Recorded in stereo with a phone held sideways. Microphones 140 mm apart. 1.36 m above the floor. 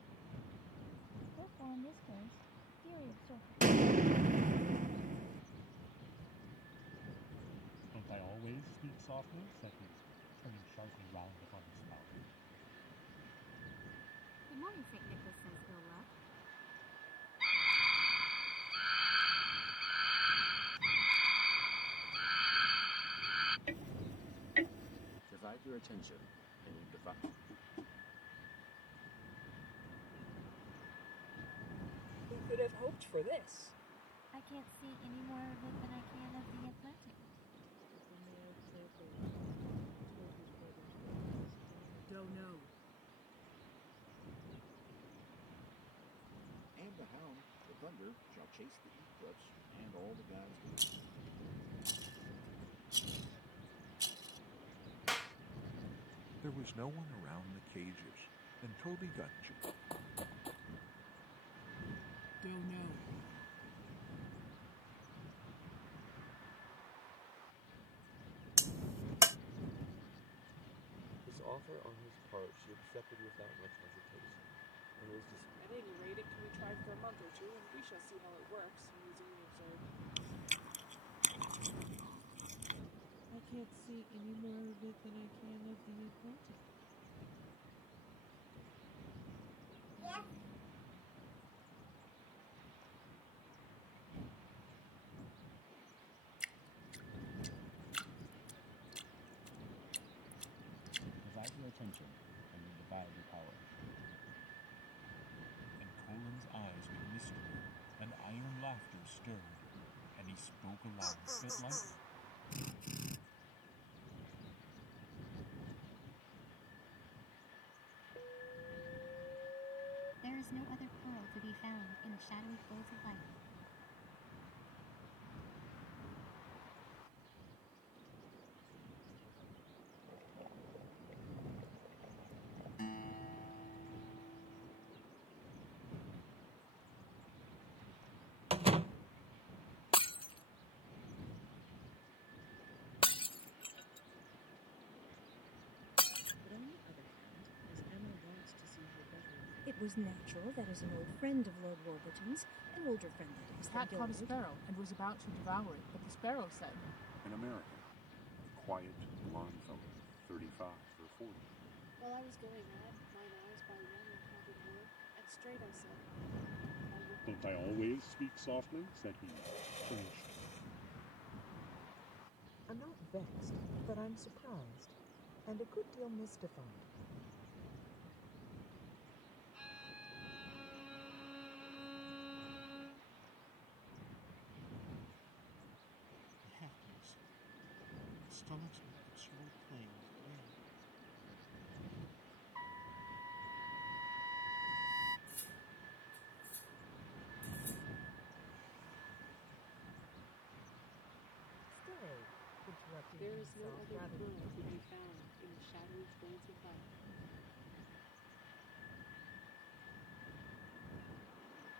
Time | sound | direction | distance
1.4 | a woman speaking | 40° left (ahead or behind) | ?
3.6 | an explosion | 70° right (ahead or behind) | ?
7.9 | a man speaking | 55° left (ahead or behind) | ?
14.5 | a woman speaking | 10° right (ahead or behind) | ?
17.4 | a scream | 5° right (ahead or behind) | ?
23.7 | ticking | 60° right (ahead or behind) | ?
25.3 | a man speaking | 30° left (ahead or behind) | ?
27.2 | tapping | 65° left (ahead or behind) | ?
32.3 | a woman speaking | 70° right (ahead or behind) | ?
34.3 | a woman speaking | 10° right (ahead or behind) | ?
37.9 | a woman speaking | 75° right (ahead or behind) | ?
42.1 | a woman speaking | 20° right (ahead or behind) | ?
46.8 | a man speaking | 60° right (ahead or behind) | ?
50.8 | a rattle | 25° right (ahead or behind) | ?
55.1 | a clap | centre (ahead or behind) | ?
56.4 | a man speaking | 15° right (ahead or behind) | ?
59.6 | running footsteps | 45° left (ahead or behind) | ?
62.4 | a woman speaking | 75° left (ahead or behind) | ?
68.6 | a crack | 20° right (ahead or behind) | ?
71.3 | a man speaking | 50° right (ahead or behind) | ?
75.6 | a woman speaking | 60° right (ahead or behind) | ?
80.2 | chewing | 60° right (ahead or behind) | ?
83.3 | a woman speaking | 45° right (ahead or behind) | ?
90.0 | a child speaking | 10° right (ahead or behind) | ?
96.4 | dripping | 5° right (ahead or behind) | ?
101.2 | a man speaking | 55° right (ahead or behind) | ?
105.8 | a man speaking | 60° left (ahead or behind) | ?
111.0 | laughter | 25° left (ahead or behind) | ?
112.5 | a drill | 85° left | ?
118.2 | an alarm | 50° left (ahead or behind) | ?
120.2 | a woman speaking | 55° left (ahead or behind) | ?
129.9 | boiling | 80° right | ?
132.8 | a guitar | 90° left | ?
138.5 | a door slam | 45° right (ahead or behind) | ?
139.9 | breaking glass | 40° left (ahead or behind) | ?
146.4 | a woman speaking | 85° right | ?
149.7 | a woman speaking | 70° right (ahead or behind) | ?
153.6 | a woman speaking | 30° left (ahead or behind) | ?
157.2 | a man speaking | 15° right (ahead or behind) | ?
162.0 | a woman speaking | 65° right (ahead or behind) | ?
167.3 | a man speaking | 85° left | ?
169.2 | a sliding door | 60° left (ahead or behind) | ?
172.7 | a woman speaking | 25° left (ahead or behind) | ?
179.5 | a violin | 5° right (ahead or behind) | ?
186.4 | a man speaking | 55° right (ahead or behind) | ?
192.6 | a trumpet | 25° right (ahead or behind) | ?
195.3 | cutlery clinking | 15° left (ahead or behind) | ?
201.7 | a woman speaking | 10° left (ahead or behind) | ?
203.2 | a woman speaking | 75° left (ahead or behind) | ?